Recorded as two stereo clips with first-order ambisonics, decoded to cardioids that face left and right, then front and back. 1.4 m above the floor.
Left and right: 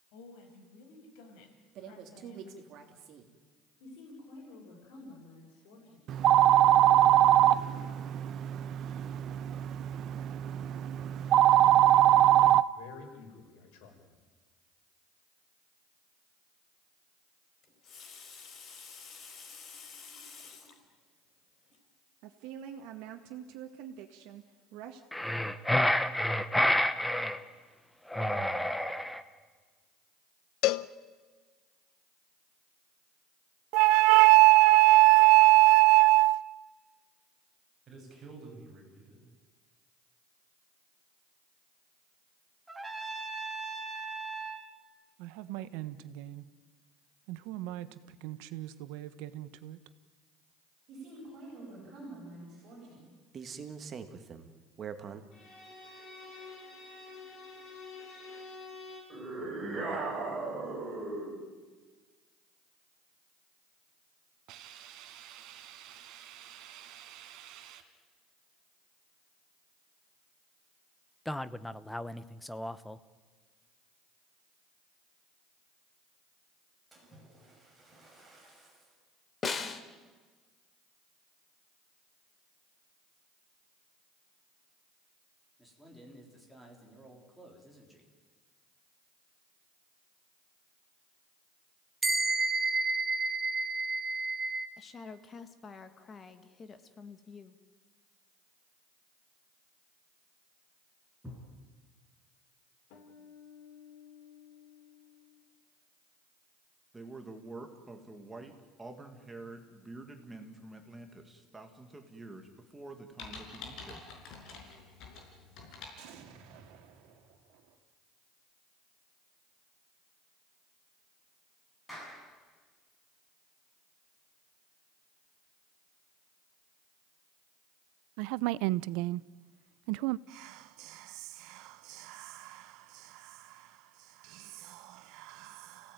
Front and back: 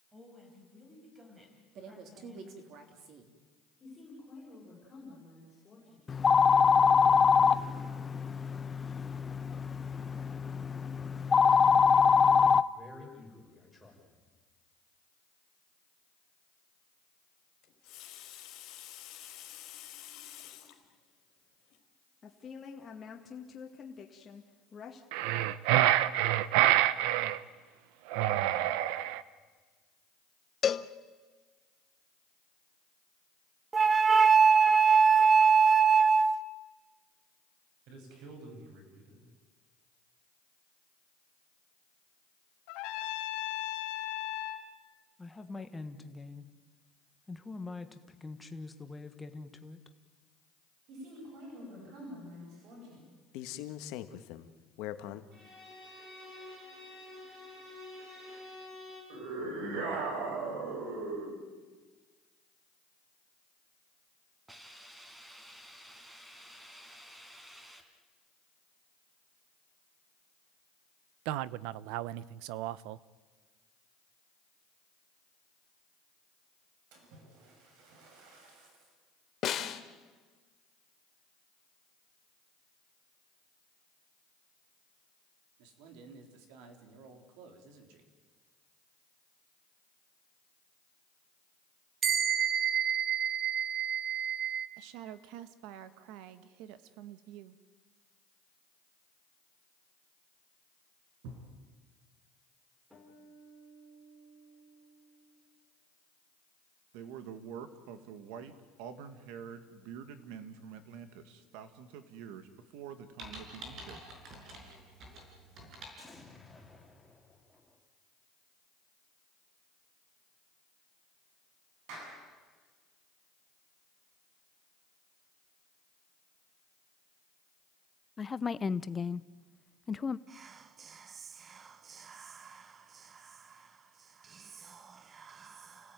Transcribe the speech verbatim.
But it was two weeks before I could see. He seemed quite overcome by my misfortune. Very eagerly I tried. A feeling amounting to a conviction rushed. It has killed in me, Wrigley did. I have my end to gain, and who am I to pick and choose the way of getting to it? He seemed quite overcome by my misfortune. He soon sank with them, whereupon... God would not allow anything so awful. Miss Linden is disguised in your old clothes, isn't she? A shadow cast by our crag hid us from his view. They were the work of the white, auburn-haired, bearded men from Atlantis, thousands of years before the time of the Incas. I have my end to gain, and who am...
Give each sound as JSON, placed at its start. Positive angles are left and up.
{"t": 0.1, "sound": "a woman speaking", "azimuth_deg": 105, "distance_m": 6.5}
{"t": 1.8, "sound": "a woman speaking", "azimuth_deg": -135, "distance_m": 3.5}
{"t": 3.8, "sound": "a woman speaking", "azimuth_deg": 80, "distance_m": 5.5}
{"t": 6.1, "sound": "a phone ringing", "azimuth_deg": -65, "distance_m": 0.5}
{"t": 12.7, "sound": "a man speaking", "azimuth_deg": 90, "distance_m": 6.0}
{"t": 17.6, "sound": "a running tap", "azimuth_deg": 40, "distance_m": 4.0}
{"t": 22.2, "sound": "a woman speaking", "azimuth_deg": -70, "distance_m": 1.9}
{"t": 25.1, "sound": "breathing", "azimuth_deg": 175, "distance_m": 0.9}
{"t": 30.6, "sound": "a cowbell", "azimuth_deg": 65, "distance_m": 0.7}
{"t": 33.7, "sound": "a flute", "azimuth_deg": -110, "distance_m": 0.6}
{"t": 37.9, "sound": "a man speaking", "azimuth_deg": -155, "distance_m": 7.5}
{"t": 42.7, "sound": "a trumpet", "azimuth_deg": -5, "distance_m": 2.5}
{"t": 45.2, "sound": "a woman speaking", "azimuth_deg": -85, "distance_m": 1.4}
{"t": 50.9, "sound": "a woman speaking", "azimuth_deg": -140, "distance_m": 9.5}
{"t": 53.3, "sound": "a man speaking", "azimuth_deg": -25, "distance_m": 1.8}
{"t": 55.3, "sound": "a violin", "azimuth_deg": 135, "distance_m": 9.5}
{"t": 59.1, "sound": "a scream", "azimuth_deg": -165, "distance_m": 6.5}
{"t": 64.5, "sound": "a hiss", "azimuth_deg": -100, "distance_m": 2.0}
{"t": 71.2, "sound": "a man speaking", "azimuth_deg": 175, "distance_m": 0.7}
{"t": 76.9, "sound": "a splash", "azimuth_deg": -170, "distance_m": 6.5}
{"t": 79.4, "sound": "a snare drum", "azimuth_deg": 35, "distance_m": 1.3}
{"t": 85.6, "sound": "a man speaking", "azimuth_deg": 175, "distance_m": 4.0}
{"t": 92.0, "sound": "a bell", "azimuth_deg": -155, "distance_m": 1.1}
{"t": 94.8, "sound": "a woman speaking", "azimuth_deg": 160, "distance_m": 1.5}
{"t": 101.2, "sound": "a thud", "azimuth_deg": 180, "distance_m": 7.0}
{"t": 102.9, "sound": "a guitar", "azimuth_deg": 95, "distance_m": 4.5}
{"t": 106.9, "sound": "a man speaking", "azimuth_deg": -170, "distance_m": 2.0}
{"t": 113.2, "sound": "typing on a keyboard", "azimuth_deg": 130, "distance_m": 5.0}
{"t": 116.0, "sound": "an explosion", "azimuth_deg": -90, "distance_m": 3.0}
{"t": 121.9, "sound": "a clap", "azimuth_deg": 170, "distance_m": 10.0}
{"t": 128.2, "sound": "a woman speaking", "azimuth_deg": -75, "distance_m": 0.6}
{"t": 130.3, "sound": "whispering", "azimuth_deg": -115, "distance_m": 0.8}